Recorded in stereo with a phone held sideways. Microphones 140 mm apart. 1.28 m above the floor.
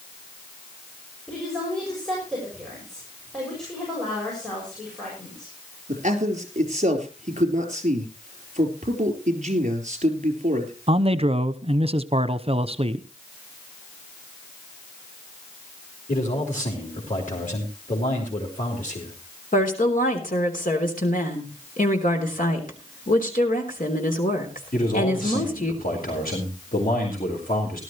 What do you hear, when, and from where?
1.3 s a woman speaking: 5° left (ahead or behind), 6.5 m
5.9 s a man speaking: 60° right (ahead or behind), 4 m
10.9 s a man speaking: 45° right (ahead or behind), 0.8 m
16.1 s a man speaking: 65° left (ahead or behind), 4 m
19.5 s a woman speaking: 75° left (ahead or behind), 3.5 m
24.7 s a man speaking: 85° left, 4.5 m